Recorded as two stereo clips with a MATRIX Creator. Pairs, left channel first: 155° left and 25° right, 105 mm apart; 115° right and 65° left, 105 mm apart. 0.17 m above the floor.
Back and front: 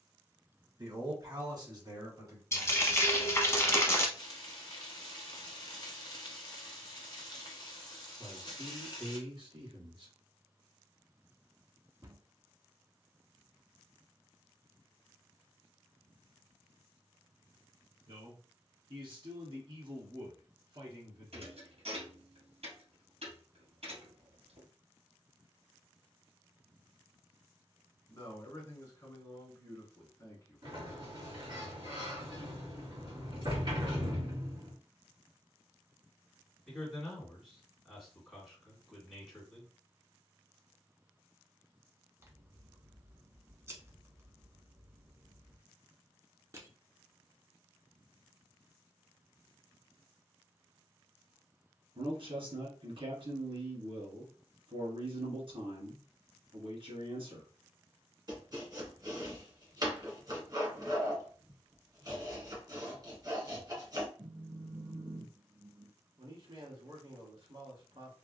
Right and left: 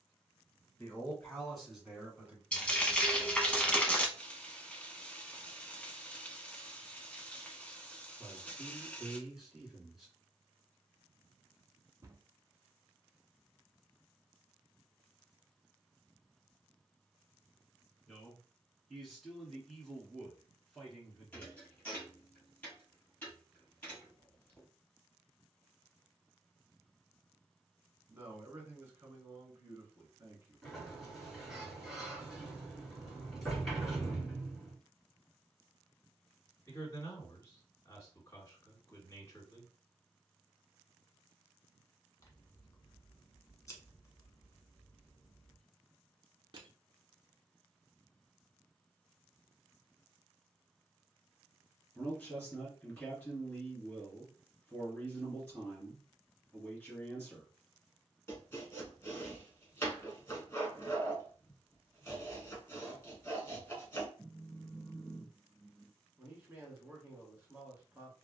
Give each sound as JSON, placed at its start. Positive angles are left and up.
{"t": 0.8, "sound": "a man speaking", "azimuth_deg": -45, "distance_m": 1.8}
{"t": 2.5, "sound": "frying", "azimuth_deg": 180, "distance_m": 0.7}
{"t": 4.2, "sound": "frying", "azimuth_deg": 175, "distance_m": 0.8}
{"t": 8.2, "sound": "a man speaking", "azimuth_deg": -20, "distance_m": 1.8}
{"t": 12.0, "sound": "a cupboard door", "azimuth_deg": 20, "distance_m": 0.6}
{"t": 18.1, "sound": "a man speaking", "azimuth_deg": -25, "distance_m": 1.5}
{"t": 21.3, "sound": "a thud", "azimuth_deg": -40, "distance_m": 1.7}
{"t": 28.1, "sound": "a man speaking", "azimuth_deg": 125, "distance_m": 1.3}
{"t": 30.6, "sound": "a sliding door", "azimuth_deg": -25, "distance_m": 2.0}
{"t": 36.7, "sound": "a man speaking", "azimuth_deg": -110, "distance_m": 1.8}
{"t": 42.2, "sound": "scissors", "azimuth_deg": -70, "distance_m": 0.7}
{"t": 46.5, "sound": "crushing", "azimuth_deg": 30, "distance_m": 0.7}
{"t": 52.0, "sound": "a man speaking", "azimuth_deg": -40, "distance_m": 1.8}
{"t": 58.3, "sound": "chopping", "azimuth_deg": -55, "distance_m": 1.4}
{"t": 64.2, "sound": "a phone buzzing", "azimuth_deg": -30, "distance_m": 0.6}
{"t": 66.2, "sound": "a man speaking", "azimuth_deg": 0, "distance_m": 1.8}